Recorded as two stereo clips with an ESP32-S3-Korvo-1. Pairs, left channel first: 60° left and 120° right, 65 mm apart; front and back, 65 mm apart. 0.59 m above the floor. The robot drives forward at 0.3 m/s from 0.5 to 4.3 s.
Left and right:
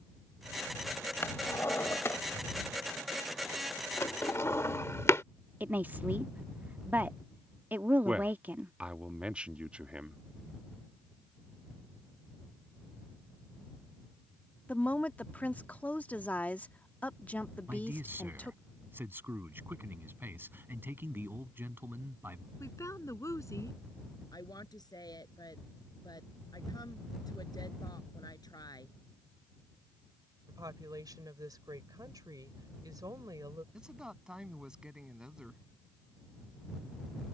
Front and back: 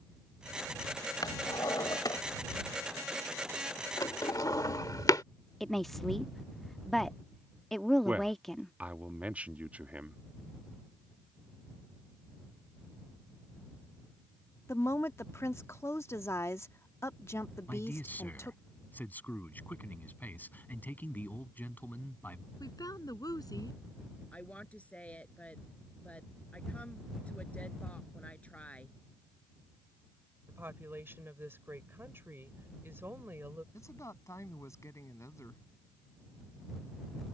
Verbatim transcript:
It may sleep, but it will Well, awaken. I will mention you to him. The moment the prince closed his eyes, up jumped the beast and took... said Scrooge, quickening his pace, and taking the old gentleman by... We found the woozy. I want to say it, but, but I come to a dead balk when I try. The population of this great country is only a little... It's about time he was getting another...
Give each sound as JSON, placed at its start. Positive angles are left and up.
{"t": 1.2, "sound": "a drawer", "azimuth_deg": 10}
{"t": 5.6, "sound": "a woman speaking", "azimuth_deg": -85}
{"t": 8.1, "sound": "a man speaking", "azimuth_deg": -160}
{"t": 14.7, "sound": "a woman speaking", "azimuth_deg": 5}
{"t": 17.7, "sound": "a man speaking", "azimuth_deg": -65}
{"t": 22.6, "sound": "a woman speaking", "azimuth_deg": 20}
{"t": 24.3, "sound": "a woman speaking", "azimuth_deg": 70}
{"t": 30.5, "sound": "a woman speaking", "azimuth_deg": -130}
{"t": 33.7, "sound": "a woman speaking", "azimuth_deg": -40}